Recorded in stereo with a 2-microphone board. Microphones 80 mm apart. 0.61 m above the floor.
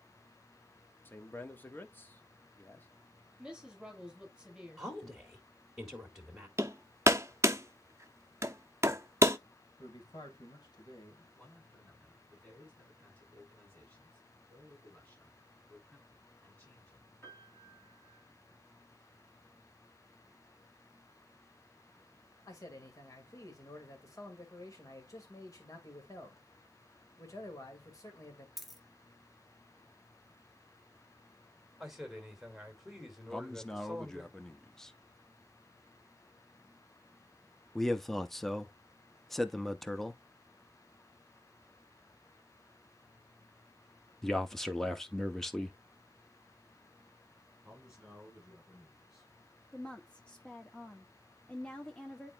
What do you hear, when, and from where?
1.1 s a man speaking: 25° left (ahead or behind), 1.1 m
3.4 s a woman speaking: 10° right (ahead or behind), 6 m
4.8 s a woman speaking: 5° right (ahead or behind), 1.9 m
6.6 s hammering: 35° right (ahead or behind), 0.6 m
9.8 s a man speaking: 60° left (ahead or behind), 3 m
11.3 s a man speaking: 10° left (ahead or behind), 8.5 m
17.2 s a piano: 30° left (ahead or behind), 4.5 m
22.5 s a man speaking: 45° left (ahead or behind), 2 m
28.6 s a dropped coin: centre (ahead or behind), 1.8 m
31.8 s a man speaking: 5° right (ahead or behind), 2 m
33.3 s a man speaking: 5° left (ahead or behind), 0.8 m
37.8 s a man speaking: 5° left (ahead or behind), 0.7 m
44.2 s a man speaking: 5° left (ahead or behind), 0.7 m
47.6 s a man speaking: centre (ahead or behind), 8 m
49.7 s a woman speaking: 10° left (ahead or behind), 0.8 m